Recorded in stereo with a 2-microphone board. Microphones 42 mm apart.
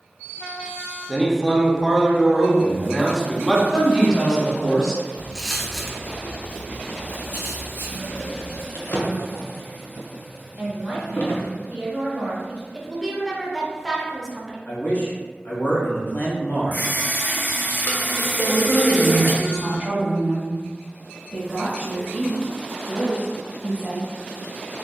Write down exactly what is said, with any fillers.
Then he flung the parlor door open and announced with much details, of course, and like me, Theodore North, it will be remembered that he founded this company. I wish I were in the planet Mars. It's not troubling them. They brought you your dreams. Really, he said.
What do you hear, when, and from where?
1.1 s a man speaking: 10° right (ahead or behind), 0.8 m
3.7 s a woman speaking: 10° right (ahead or behind), 1.3 m
5.2 s footsteps: 20° right (ahead or behind), 0.8 m; by 8.7 s 60° left (ahead or behind), 2.0 m
8.8 s a drawer: 55° left (ahead or behind), 0.6 m
10.6 s a woman speaking: 45° right (ahead or behind), 1.3 m
12.7 s a woman speaking: 10° right (ahead or behind), 0.8 m
14.7 s a man speaking: 45° left (ahead or behind), 1.0 m
16.7 s a running tap: 45° left (ahead or behind), 0.5 m
18.4 s a woman speaking: 30° right (ahead or behind), 1.1 m
21.3 s a woman speaking: 40° right (ahead or behind), 1.3 m